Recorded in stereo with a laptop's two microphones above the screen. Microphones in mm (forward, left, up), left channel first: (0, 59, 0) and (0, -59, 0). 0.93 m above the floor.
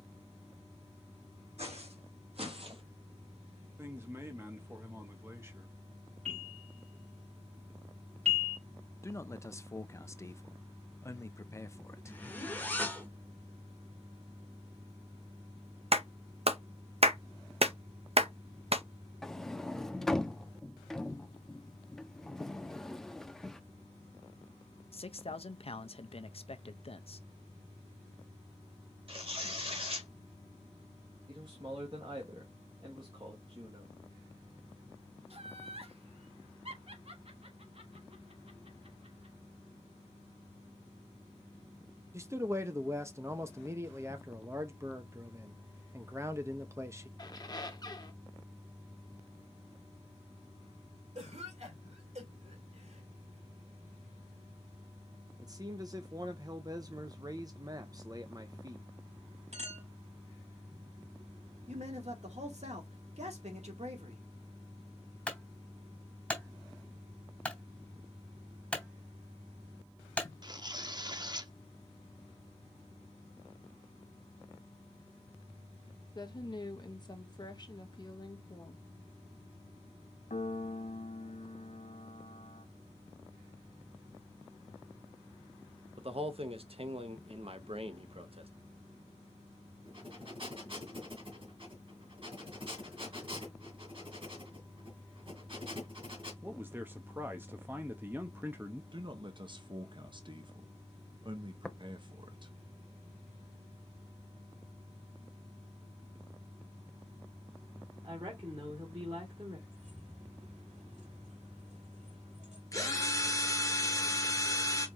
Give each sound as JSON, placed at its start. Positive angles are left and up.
{"t": 1.6, "sound": "footsteps", "side_deg": -65, "distance_m": 2.5}
{"t": 3.8, "sound": "a man speaking", "side_deg": -20, "distance_m": 1.5}
{"t": 6.2, "sound": "a bell", "side_deg": -90, "distance_m": 3.0}
{"t": 9.0, "sound": "a man speaking", "side_deg": 25, "distance_m": 0.6}
{"t": 12.1, "sound": "a zipper", "side_deg": 15, "distance_m": 1.2}
{"t": 15.9, "sound": "a clap", "side_deg": -60, "distance_m": 0.6}
{"t": 19.2, "sound": "a sliding door", "side_deg": 5, "distance_m": 0.6}
{"t": 24.9, "sound": "a man speaking", "side_deg": 55, "distance_m": 0.5}
{"t": 29.1, "sound": "tearing paper", "side_deg": -55, "distance_m": 1.5}
{"t": 31.3, "sound": "a man speaking", "side_deg": -40, "distance_m": 1.1}
{"t": 35.3, "sound": "laughter", "side_deg": -55, "distance_m": 1.3}
{"t": 42.1, "sound": "a man speaking", "side_deg": -25, "distance_m": 0.8}
{"t": 47.2, "sound": "a squeak", "side_deg": 35, "distance_m": 0.6}
{"t": 51.1, "sound": "a cough", "side_deg": -75, "distance_m": 3.0}
{"t": 55.4, "sound": "a man speaking", "side_deg": -35, "distance_m": 0.6}
{"t": 59.5, "sound": "a clink", "side_deg": -70, "distance_m": 3.0}
{"t": 61.7, "sound": "a man speaking", "side_deg": -70, "distance_m": 1.8}
{"t": 65.3, "sound": "a clunk", "side_deg": 10, "distance_m": 2.5}
{"t": 70.4, "sound": "tearing paper", "side_deg": -35, "distance_m": 0.6}
{"t": 76.2, "sound": "a woman speaking", "side_deg": 40, "distance_m": 1.2}
{"t": 80.3, "sound": "a piano", "side_deg": 80, "distance_m": 0.6}
{"t": 86.0, "sound": "a man speaking", "side_deg": -55, "distance_m": 0.7}
{"t": 89.8, "sound": "breathing", "side_deg": -50, "distance_m": 2.0}
{"t": 96.4, "sound": "a man speaking", "side_deg": -20, "distance_m": 0.7}
{"t": 98.9, "sound": "a man speaking", "side_deg": -45, "distance_m": 0.8}
{"t": 101.6, "sound": "tapping", "side_deg": 5, "distance_m": 0.7}
{"t": 108.0, "sound": "a woman speaking", "side_deg": -45, "distance_m": 1.6}
{"t": 109.7, "sound": "keys jangling", "side_deg": -85, "distance_m": 3.0}
{"t": 112.7, "sound": "a drill", "side_deg": 30, "distance_m": 1.0}